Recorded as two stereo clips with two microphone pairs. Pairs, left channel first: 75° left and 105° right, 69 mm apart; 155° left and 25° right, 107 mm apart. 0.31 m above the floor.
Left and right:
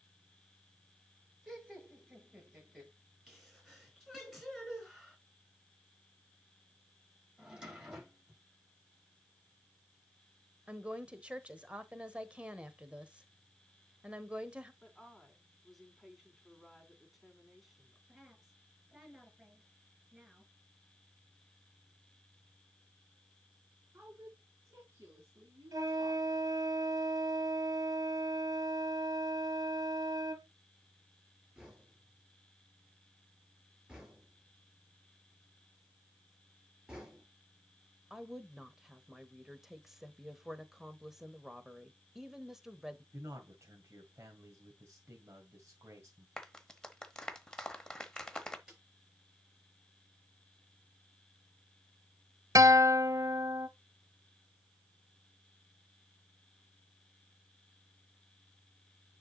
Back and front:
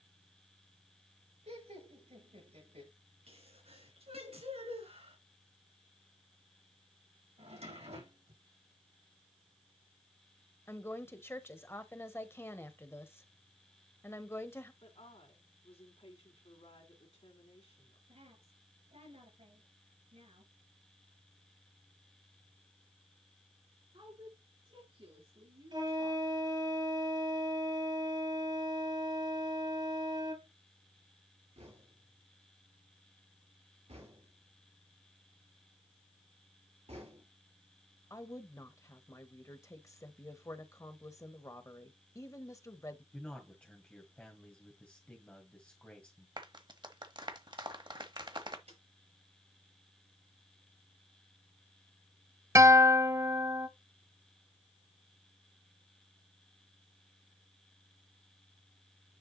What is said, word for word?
I'm going to church as often as I can after this. And I'm going to... But I was impatient to arrive at the termination. Perhaps, but I'm not afraid. Now. How ridiculously you talk. I would not have my reader take Sepia for an accomplice in the robbery. Even Mister Red... Do not return to your families with the stigma of disgrace.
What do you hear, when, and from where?
1.5 s laughter: 25° right, 6 m
3.3 s a sneeze: 20° right, 4 m
7.4 s a drawer: 25° right, 5.5 m
10.7 s a woman speaking: 165° right, 1.0 m
14.8 s a woman speaking: 165° left, 3 m
18.1 s a woman speaking: 25° right, 6 m
23.9 s a woman speaking: 60° right, 3.5 m
25.7 s a flute: 70° right, 3 m
31.6 s knocking: 25° right, 3.5 m
38.1 s a woman speaking: 175° left, 1.0 m
43.1 s a man speaking: 135° right, 1.7 m
46.4 s a clap: 5° right, 1.1 m
48.7 s a snare drum: 25° right, 6.5 m
52.5 s a guitar: 85° right, 0.6 m